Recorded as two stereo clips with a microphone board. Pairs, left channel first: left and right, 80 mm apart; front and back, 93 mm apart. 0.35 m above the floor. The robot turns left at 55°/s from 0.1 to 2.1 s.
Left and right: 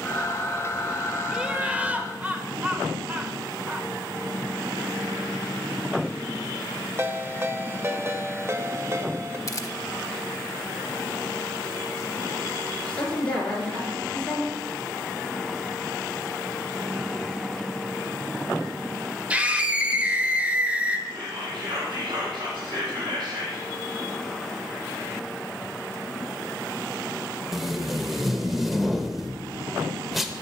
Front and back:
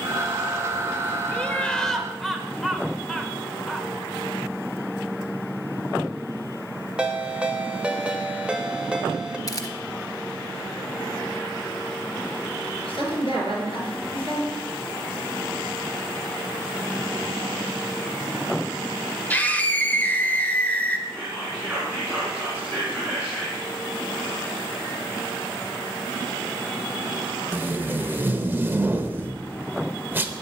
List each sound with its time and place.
1.3 s laughter: 40° right, 0.9 m; by 3.9 s 85° right, 0.9 m
7.0 s a ringtone: 110° right, 1.0 m
9.5 s a camera shutter: 45° left, 0.8 m
12.8 s a woman speaking: 15° left, 4.5 m
19.3 s a scream: 45° right, 0.9 m
21.1 s whispering: 95° right, 3 m
27.5 s tape being pulled: 175° right, 0.6 m